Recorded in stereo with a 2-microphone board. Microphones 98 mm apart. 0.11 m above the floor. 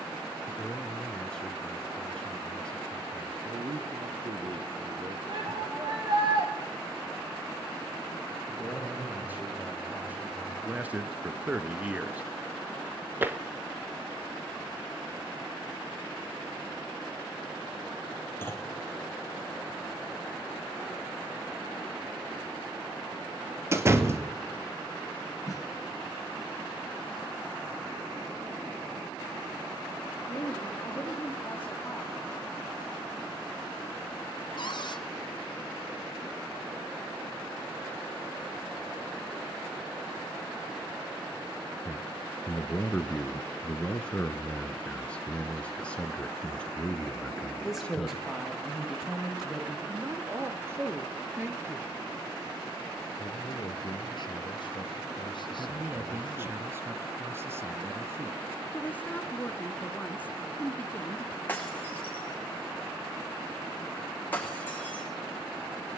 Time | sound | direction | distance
0.5 | a man speaking | 10° left (ahead or behind) | 1.1 m
3.5 | a man speaking | 60° right (ahead or behind) | 2.5 m
5.3 | a shout | 50° right (ahead or behind) | 8 m
8.5 | a man speaking | 20° right (ahead or behind) | 6 m
10.6 | a man speaking | 15° right (ahead or behind) | 1.2 m
13.2 | tapping | 20° right (ahead or behind) | 1.2 m
18.4 | a clunk | 25° left (ahead or behind) | 3 m
23.7 | a door slam | 25° right (ahead or behind) | 1.8 m
25.5 | a snare drum | 35° left (ahead or behind) | 1.4 m
30.3 | a woman speaking | 20° left (ahead or behind) | 7 m
34.6 | a cupboard door | 50° left (ahead or behind) | 1.7 m
41.9 | a man speaking | 10° left (ahead or behind) | 1.1 m
47.6 | a woman speaking | 5° right (ahead or behind) | 4 m
49.9 | a woman speaking | 25° right (ahead or behind) | 1.6 m
53.2 | a man speaking | 50° left (ahead or behind) | 1.9 m
55.6 | a man speaking | 25° right (ahead or behind) | 1.3 m
58.7 | a woman speaking | 20° left (ahead or behind) | 1.3 m
61.5 | breaking glass | 20° left (ahead or behind) | 5.5 m